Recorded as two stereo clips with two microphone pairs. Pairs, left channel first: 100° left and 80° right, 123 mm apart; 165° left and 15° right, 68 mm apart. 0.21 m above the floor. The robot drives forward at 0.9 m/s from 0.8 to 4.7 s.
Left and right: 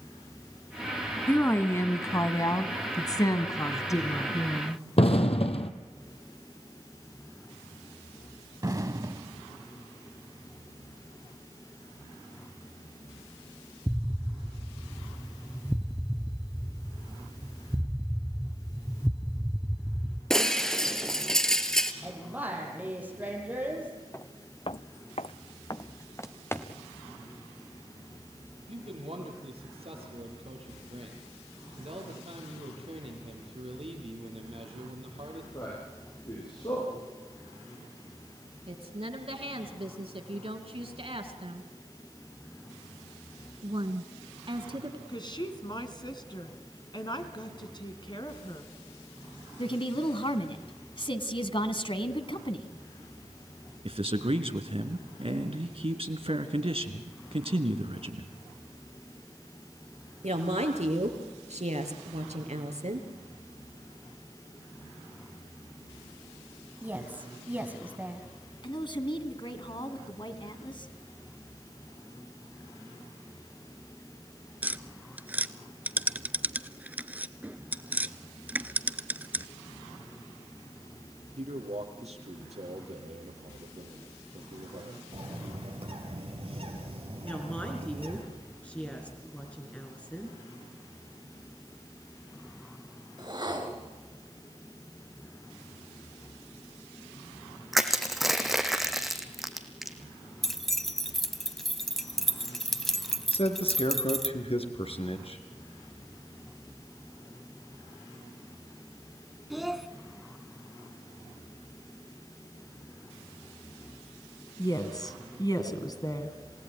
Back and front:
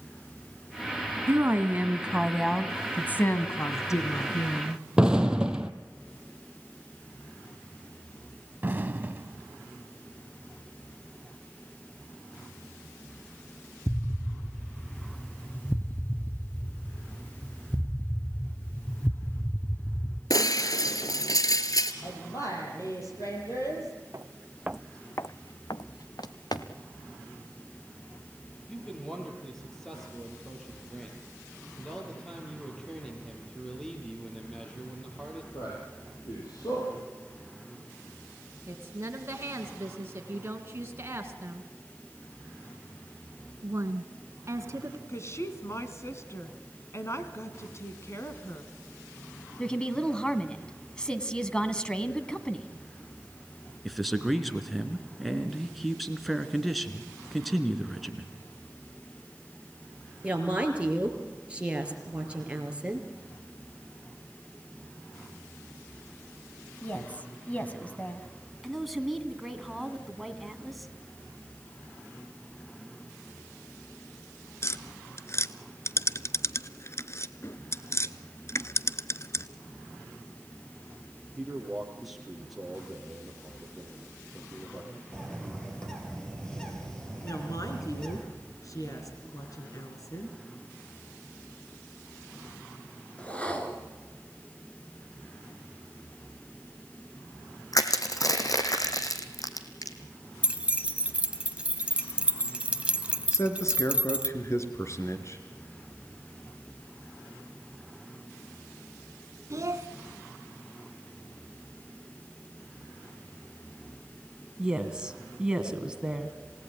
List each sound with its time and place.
1.3 s a woman speaking: 30° left, 1.7 m; by 4.8 s 160° left, 2 m
5.0 s an explosion: 65° left, 1.2 m
8.6 s an explosion: 50° right, 0.7 m
13.9 s an explosion: 170° right, 0.6 m
20.3 s breaking glass: 175° right, 1.5 m
22.0 s a woman speaking: 160° right, 5.5 m
24.1 s footsteps: 30° left, 1.1 m; by 26.7 s 170° left, 2 m
28.7 s a man speaking: 115° right, 6 m
35.5 s a man speaking: 150° left, 7.5 m
38.7 s a woman speaking: 65° right, 2.5 m
43.6 s a woman speaking: 50° right, 2 m
45.1 s a woman speaking: 135° left, 2 m
49.6 s a woman speaking: 95° left, 1.4 m
53.9 s a man speaking: 105° right, 2 m
60.2 s a woman speaking: 90° right, 3.5 m
66.8 s a woman speaking: 150° right, 1.7 m
68.6 s a man speaking: 75° left, 2.5 m
74.6 s tapping: 155° right, 0.6 m
81.4 s a man speaking: 100° right, 4.5 m
85.1 s a bird: 120° right, 3.5 m
87.2 s a woman speaking: 175° left, 3.5 m
93.2 s a whoosh: 130° right, 2.5 m
97.7 s crushing: 170° right, 2 m
100.4 s keys jangling: 15° left, 1.0 m
103.3 s a man speaking: 125° left, 3 m
109.5 s a child speaking: 5° left, 1.0 m
114.6 s a woman speaking: 55° left, 2 m